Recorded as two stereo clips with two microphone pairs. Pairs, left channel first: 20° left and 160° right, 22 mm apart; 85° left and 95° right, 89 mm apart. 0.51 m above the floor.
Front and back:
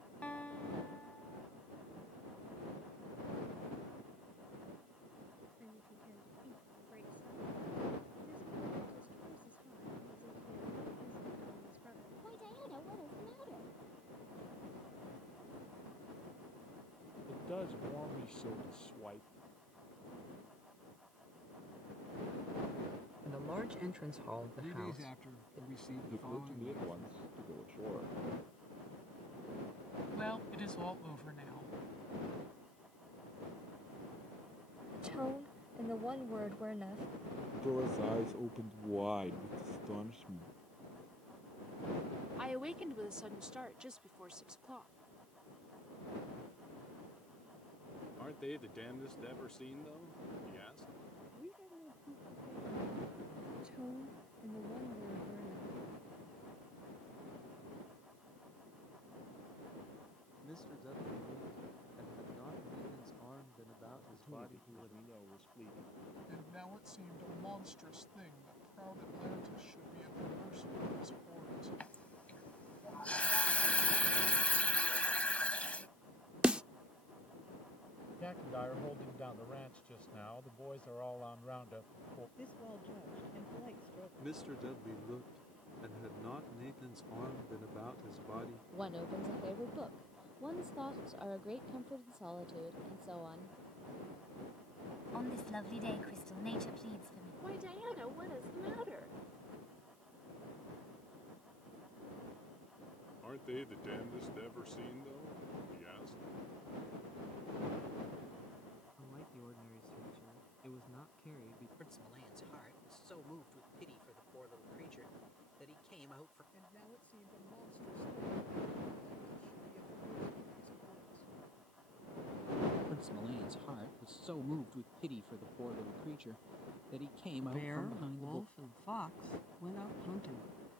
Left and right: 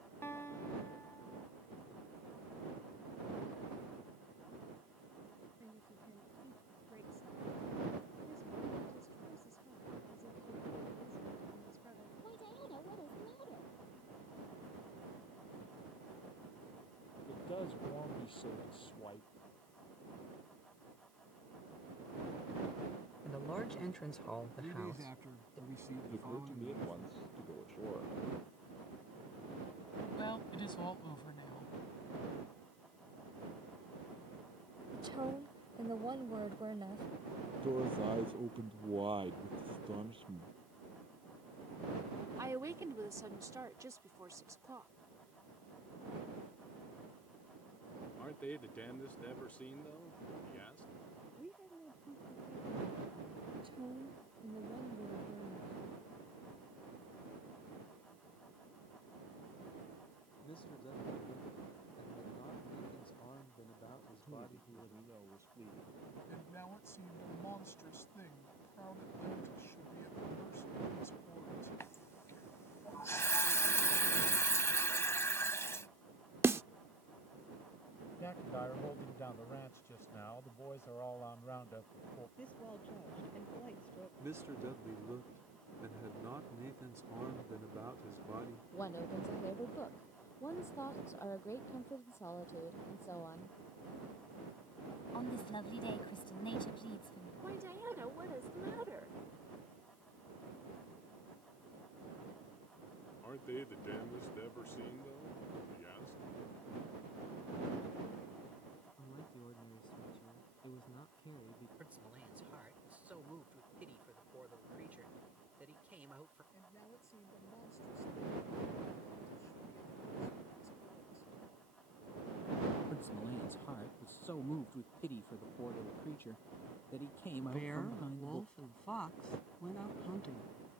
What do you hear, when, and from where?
0.2 s a guitar: 20° left
5.6 s a woman speaking: 150° right
12.2 s a woman speaking: 75° left
17.3 s a man speaking: 75° left
23.2 s a man speaking: 165° left
24.6 s a man speaking: 40° right
26.1 s a man speaking: 170° left
30.2 s a woman speaking: 65° left
34.9 s a woman speaking: 110° right
37.6 s a man speaking: 90° right
42.4 s a woman speaking: 125° right
48.2 s a man speaking: 25° left
51.3 s a woman speaking: 175° right
53.5 s a woman speaking: 105° right
60.4 s a man speaking: 85° left
63.9 s a man speaking: 40° right
66.3 s a woman speaking: 140° left
71.8 s a running tap: 25° left
76.4 s a snare drum: 145° right
78.2 s a man speaking: 30° left
82.4 s a woman speaking: 10° left
84.2 s a man speaking: 105° right
88.7 s a woman speaking: 140° left
95.1 s a woman speaking: 90° left
97.4 s a woman speaking: 150° right
103.2 s a man speaking: 55° left
109.0 s a man speaking: 65° left
111.8 s a man speaking: 30° right
116.5 s a woman speaking: 25° left
122.9 s a man speaking: 150° left
127.4 s a woman speaking: 5° left